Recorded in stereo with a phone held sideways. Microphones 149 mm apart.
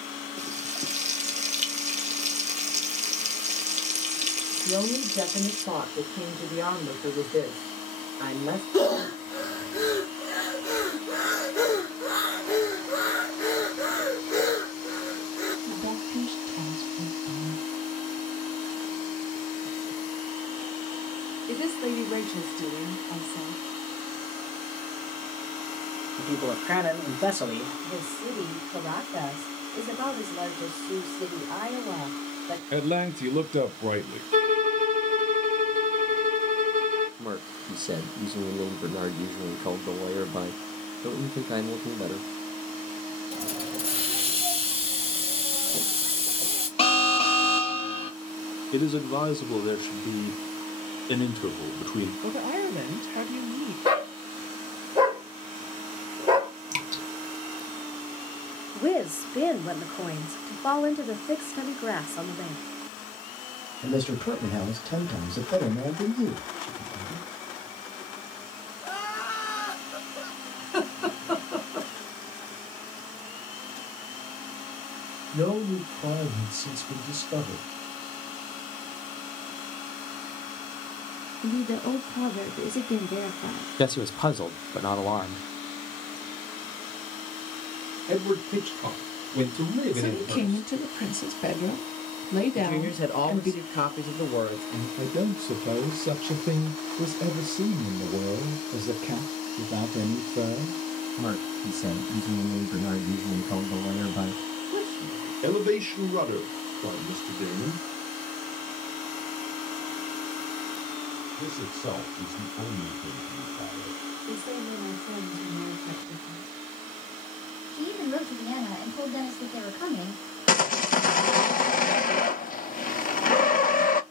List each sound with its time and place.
0.4 s frying: 50° right (ahead or behind), 0.6 m
4.7 s a woman speaking: 15° right (ahead or behind), 2.5 m
8.7 s breathing: 20° left (ahead or behind), 1.3 m
15.7 s a woman speaking: 85° right, 2.5 m
21.5 s a woman speaking: 35° left (ahead or behind), 1.3 m
26.2 s a man speaking: 15° right (ahead or behind), 1.3 m
27.8 s a woman speaking: 25° right (ahead or behind), 3 m
32.7 s a man speaking: 60° right (ahead or behind), 0.6 m
34.3 s a violin: 55° right (ahead or behind), 1.7 m
37.2 s a man speaking: 30° right (ahead or behind), 0.6 m
43.3 s a hiss: 40° right (ahead or behind), 0.8 m
46.8 s an alarm: 40° left (ahead or behind), 0.7 m
48.7 s a man speaking: 35° left (ahead or behind), 0.7 m
52.2 s a woman speaking: 65° right (ahead or behind), 0.5 m
53.9 s a dog barking: 30° right (ahead or behind), 1.3 m
56.7 s dripping: 55° right (ahead or behind), 0.9 m
58.8 s a woman speaking: 15° left (ahead or behind), 0.8 m
63.8 s a man speaking: 30° left (ahead or behind), 2.5 m
68.8 s crying: 10° left (ahead or behind), 1.6 m
70.6 s laughter: centre (ahead or behind), 3.5 m
75.3 s a man speaking: 15° right (ahead or behind), 2.5 m
81.4 s a woman speaking: 70° left (ahead or behind), 0.6 m
83.8 s a man speaking: 30° left (ahead or behind), 0.5 m
88.1 s a man speaking: 70° right (ahead or behind), 1.8 m
89.9 s a woman speaking: 75° left (ahead or behind), 1.0 m
92.6 s a woman speaking: 65° left (ahead or behind), 0.6 m
95.0 s a man speaking: 70° right (ahead or behind), 0.7 m
101.2 s a man speaking: 25° left (ahead or behind), 3 m
104.7 s a man speaking: 60° right (ahead or behind), 1.3 m
111.4 s a man speaking: 40° left (ahead or behind), 1.6 m
114.3 s a woman speaking: 75° right (ahead or behind), 1.5 m
117.7 s a woman speaking: 25° left (ahead or behind), 1.5 m
120.5 s sawing: 65° left (ahead or behind), 0.6 m